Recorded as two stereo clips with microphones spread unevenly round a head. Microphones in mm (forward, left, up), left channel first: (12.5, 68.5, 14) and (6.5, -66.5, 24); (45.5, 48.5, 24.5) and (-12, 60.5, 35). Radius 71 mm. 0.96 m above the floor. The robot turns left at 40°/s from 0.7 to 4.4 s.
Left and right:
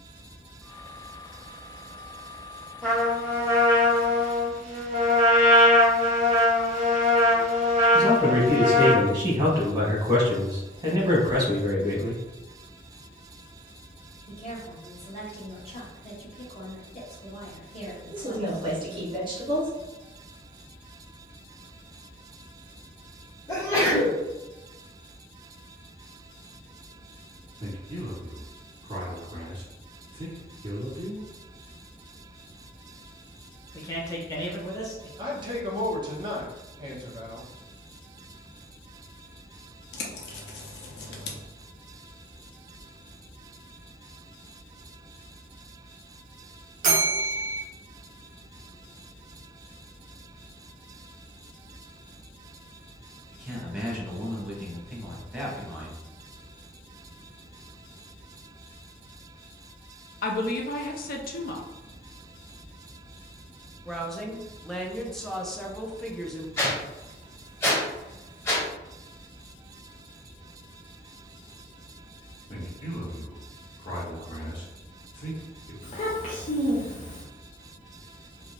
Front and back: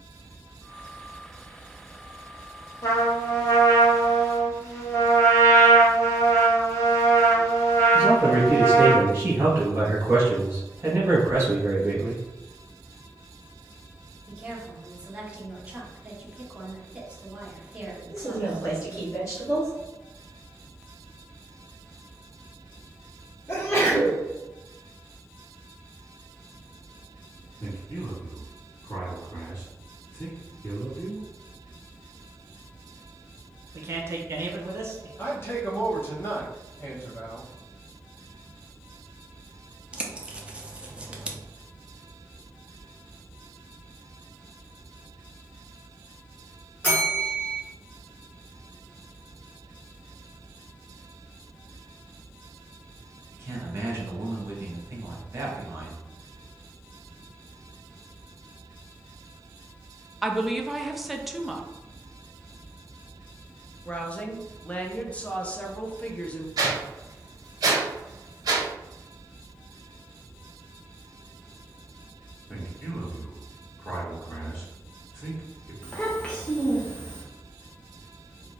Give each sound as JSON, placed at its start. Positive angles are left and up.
{"t": 2.8, "sound": "a trumpet", "azimuth_deg": 5, "distance_m": 1.0}
{"t": 8.0, "sound": "a man speaking", "azimuth_deg": -145, "distance_m": 0.9}
{"t": 14.3, "sound": "a woman speaking", "azimuth_deg": 95, "distance_m": 1.1}
{"t": 18.1, "sound": "a woman speaking", "azimuth_deg": -35, "distance_m": 1.7}
{"t": 23.5, "sound": "a sneeze", "azimuth_deg": 30, "distance_m": 1.2}
{"t": 27.6, "sound": "a man speaking", "azimuth_deg": -40, "distance_m": 1.8}
{"t": 33.7, "sound": "a man speaking", "azimuth_deg": 135, "distance_m": 0.8}
{"t": 35.2, "sound": "a man speaking", "azimuth_deg": -40, "distance_m": 1.0}
{"t": 39.9, "sound": "a bird", "azimuth_deg": 100, "distance_m": 0.6}
{"t": 46.8, "sound": "a bell", "azimuth_deg": -70, "distance_m": 1.0}
{"t": 53.3, "sound": "a man speaking", "azimuth_deg": 180, "distance_m": 0.9}
{"t": 60.2, "sound": "a woman speaking", "azimuth_deg": 80, "distance_m": 0.6}
{"t": 63.9, "sound": "a woman speaking", "azimuth_deg": 10, "distance_m": 0.6}
{"t": 66.6, "sound": "a whoosh", "azimuth_deg": 160, "distance_m": 0.7}
{"t": 72.5, "sound": "a man speaking", "azimuth_deg": 50, "distance_m": 1.3}
{"t": 75.8, "sound": "a child speaking", "azimuth_deg": 55, "distance_m": 0.7}